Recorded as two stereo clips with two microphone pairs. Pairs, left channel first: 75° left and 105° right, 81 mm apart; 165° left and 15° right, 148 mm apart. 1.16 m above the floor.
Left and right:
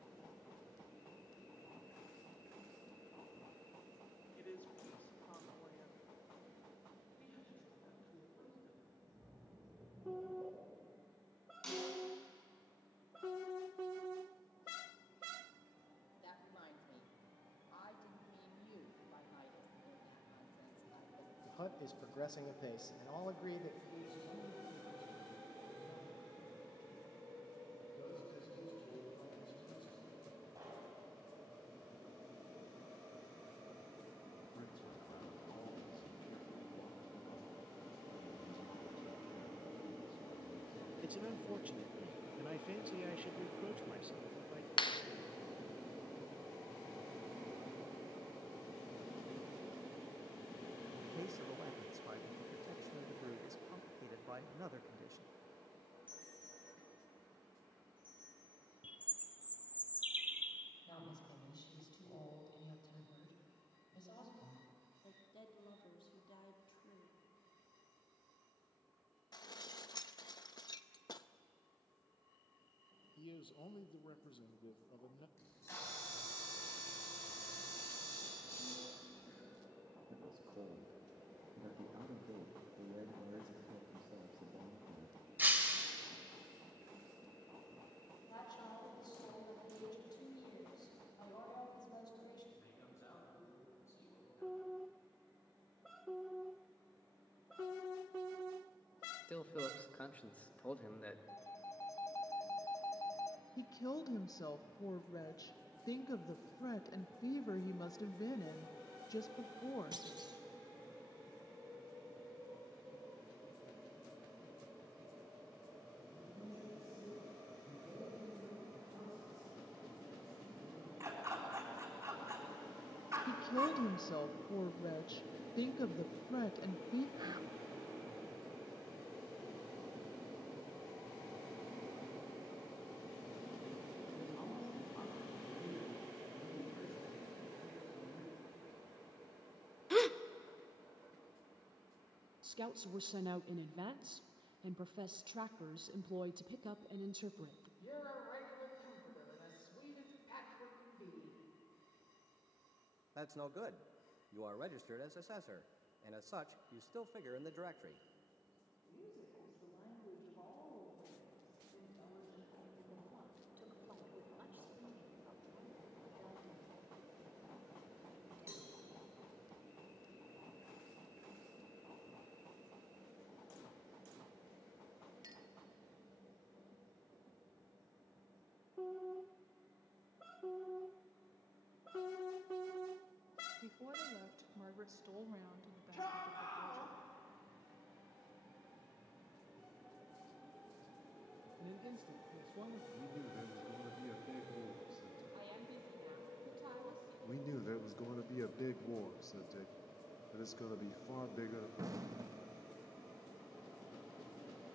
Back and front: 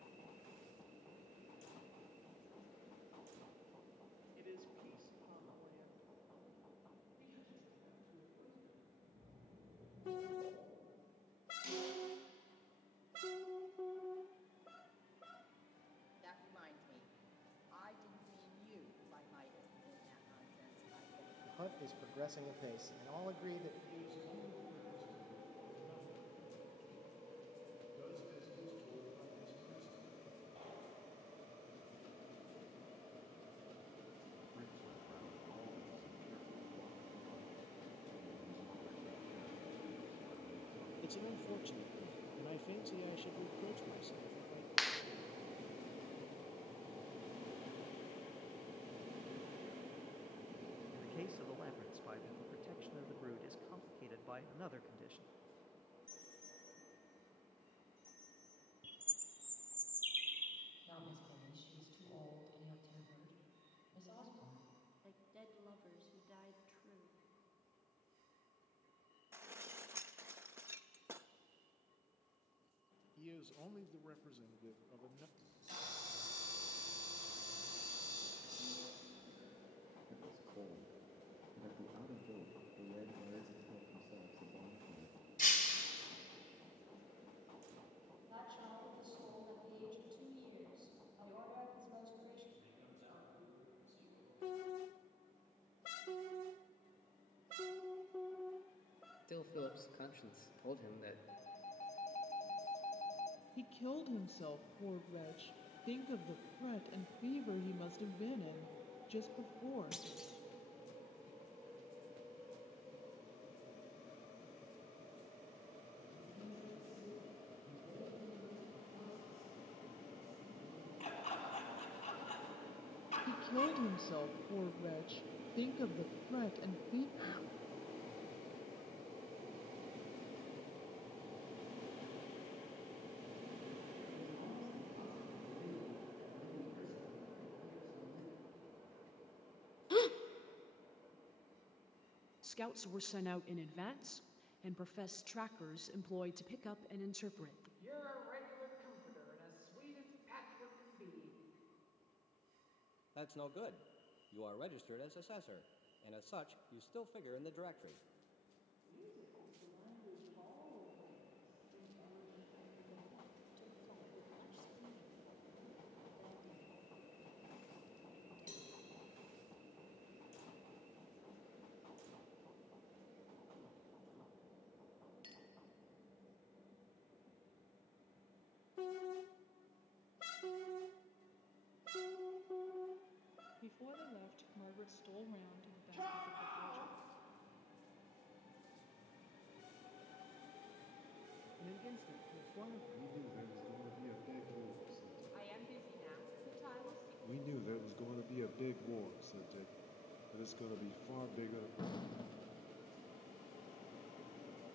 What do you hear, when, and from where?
4.4 s a woman speaking: 5° left, 1.7 m
7.2 s a woman speaking: 5° left, 8.5 m
9.0 s a splash: 50° right, 9 m
11.6 s a snare drum: 5° right, 10 m
16.2 s a woman speaking: 70° left, 2.0 m
21.4 s a man speaking: 45° left, 1.2 m
23.8 s a man speaking: 70° left, 6.5 m
30.6 s knocking: 60° right, 6 m
34.4 s a man speaking: 60° left, 2.5 m
41.0 s a man speaking: 170° right, 0.6 m
44.8 s a clap: 70° left, 0.6 m
50.9 s a man speaking: 90° right, 0.5 m
56.1 s a doorbell: 90° right, 10 m
58.8 s a bird: 30° right, 0.8 m
60.9 s a woman speaking: 100° left, 6.5 m
65.0 s a woman speaking: 65° left, 1.9 m
69.3 s dishes clattering: 50° left, 0.6 m
73.2 s a man speaking: 80° left, 0.9 m
75.4 s a camera shutter: 15° left, 10 m
80.1 s a man speaking: 80° right, 1.9 m
85.4 s breaking glass: 170° right, 2.5 m
88.3 s a woman speaking: 40° left, 5.5 m
92.5 s a man speaking: 20° left, 9.5 m
99.3 s a man speaking: 145° left, 1.3 m
101.3 s a phone ringing: 125° left, 0.6 m
103.6 s a woman speaking: 115° left, 0.8 m
109.9 s a clunk: 100° right, 0.9 m
116.0 s a man speaking: 60° right, 9.5 m
121.0 s a dog barking: 155° right, 3.5 m
123.3 s a woman speaking: 105° left, 0.7 m
127.2 s whispering: 135° right, 0.6 m
134.1 s a man speaking: straight ahead, 8.5 m
139.9 s a gasp: 160° left, 0.5 m
142.4 s a woman speaking: 105° right, 0.7 m
147.8 s a woman speaking: 65° left, 5 m
153.2 s a man speaking: 150° right, 0.6 m
158.9 s a woman speaking: 30° left, 3.5 m
162.8 s a woman speaking: 170° right, 3 m
168.5 s a cowbell: 45° right, 4.5 m
175.2 s a clink: 70° right, 1.2 m
183.6 s a woman speaking: 155° right, 1.2 m
185.9 s a shout: 40° left, 4.5 m
191.6 s a man speaking: 90° right, 0.5 m
192.9 s a man speaking: 25° right, 1.6 m
195.3 s a woman speaking: 110° right, 2.5 m
197.2 s a man speaking: 120° left, 0.8 m
201.8 s an explosion: 140° right, 0.5 m